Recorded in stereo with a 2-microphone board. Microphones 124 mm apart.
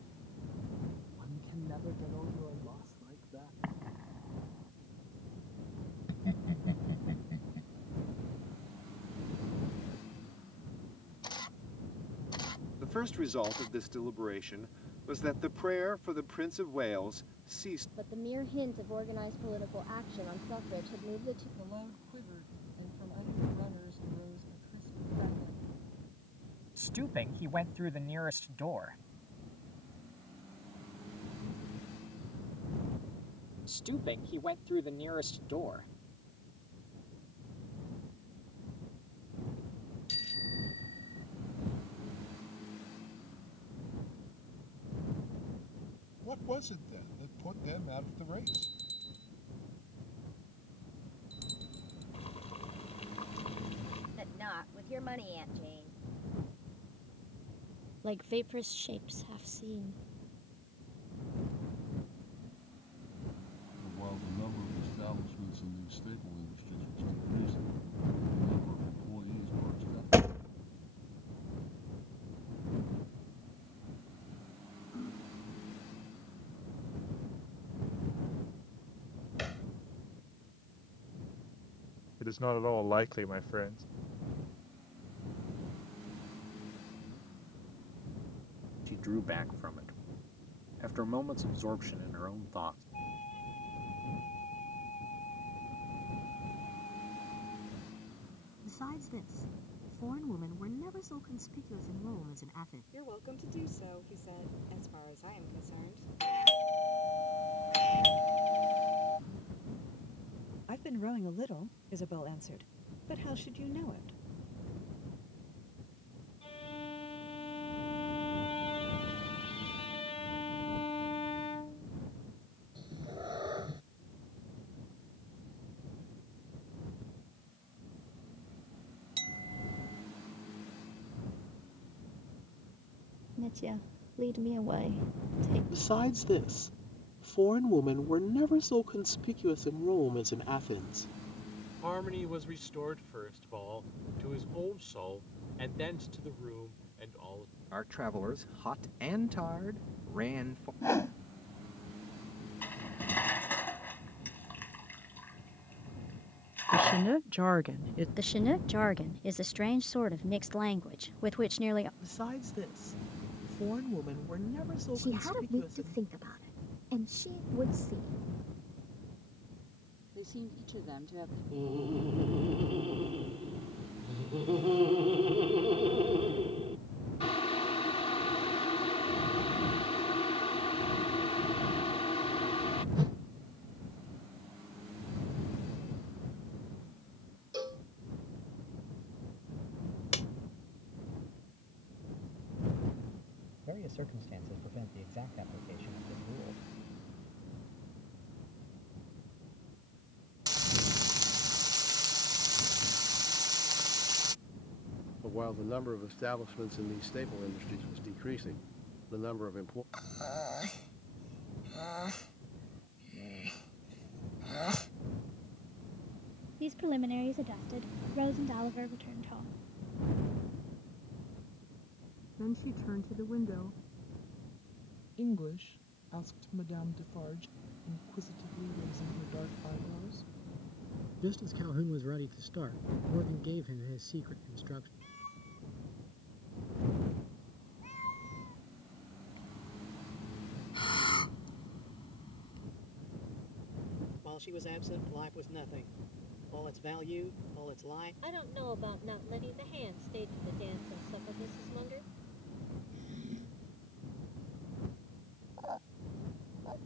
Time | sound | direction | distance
1.1 | a man speaking | 40° right (ahead or behind) | ?
3.6 | an explosion | 10° right (ahead or behind) | ?
6.1 | laughter | 30° left (ahead or behind) | ?
11.2 | a camera shutter | 35° left (ahead or behind) | ?
12.8 | a man speaking | 5° right (ahead or behind) | ?
18.0 | a woman speaking | 35° right (ahead or behind) | ?
21.6 | a woman speaking | 45° right (ahead or behind) | ?
26.8 | a man speaking | 20° right (ahead or behind) | ?
33.7 | a man speaking | 45° left (ahead or behind) | ?
40.1 | a bicycle bell | 60° left (ahead or behind) | ?
46.2 | a man speaking | 70° left (ahead or behind) | ?
48.5 | a bell | 65° right (ahead or behind) | ?
52.1 | boiling | 60° left (ahead or behind) | ?
54.2 | a woman speaking | 15° right (ahead or behind) | ?
58.0 | a woman speaking | 60° right (ahead or behind) | ?
63.8 | a man speaking | 50° left (ahead or behind) | ?
70.1 | a door slam | 20° right (ahead or behind) | ?
74.9 | hammering | 25° left (ahead or behind) | ?
79.4 | a thud | centre (ahead or behind) | ?
82.2 | a man speaking | 35° left (ahead or behind) | ?
88.9 | a man speaking | 25° right (ahead or behind) | ?
92.9 | a flute | 80° left | ?
98.6 | a woman speaking | 25° left (ahead or behind) | ?
102.9 | a woman speaking | 60° left (ahead or behind) | ?
106.2 | a doorbell | 60° left (ahead or behind) | ?
110.7 | a woman speaking | 80° left | ?
116.4 | a violin | 45° left (ahead or behind) | ?
122.8 | a cat meowing | 40° right (ahead or behind) | ?
129.2 | a clink | 55° right (ahead or behind) | ?
133.4 | a woman speaking | 75° right (ahead or behind) | ?
135.7 | a woman speaking | 50° left (ahead or behind) | ?
141.8 | a man speaking | 5° left (ahead or behind) | ?
147.7 | a man speaking | 10° right (ahead or behind) | ?
150.8 | a whoosh | 25° left (ahead or behind) | ?
152.6 | cutlery clinking | 15° left (ahead or behind) | ?
156.7 | a woman speaking | 10° right (ahead or behind) | ?
158.2 | a woman speaking | 5° left (ahead or behind) | ?
162.0 | a woman speaking | centre (ahead or behind) | ?
164.9 | a woman speaking | 25° right (ahead or behind) | ?
170.2 | a woman speaking | 35° right (ahead or behind) | ?
171.5 | laughter | 55° right (ahead or behind) | ?
177.2 | boiling | 55° left (ahead or behind) | ?
182.9 | a whoosh | 35° right (ahead or behind) | ?
187.5 | a cowbell | 35° right (ahead or behind) | ?
190.1 | a snare drum | 65° left (ahead or behind) | ?
193.7 | a man speaking | 85° right | ?
200.5 | frying | 30° right (ahead or behind) | ?
205.2 | a man speaking | 10° left (ahead or behind) | ?
209.9 | breathing | 5° left (ahead or behind) | ?
216.6 | a woman speaking | 75° right (ahead or behind) | ?
222.4 | a woman speaking | 25° left (ahead or behind) | ?
225.2 | a woman speaking | 55° left (ahead or behind) | ?
231.2 | a man speaking | 35° right (ahead or behind) | ?
235.0 | a cat meowing | 70° left (ahead or behind) | ?
239.4 | breathing | 45° left (ahead or behind) | ?
244.2 | a man speaking | 85° left | ?
248.2 | a woman speaking | 70° right (ahead or behind) | ?
252.9 | a drawer | 80° right | ?
255.6 | a squeak | 35° right (ahead or behind) | ?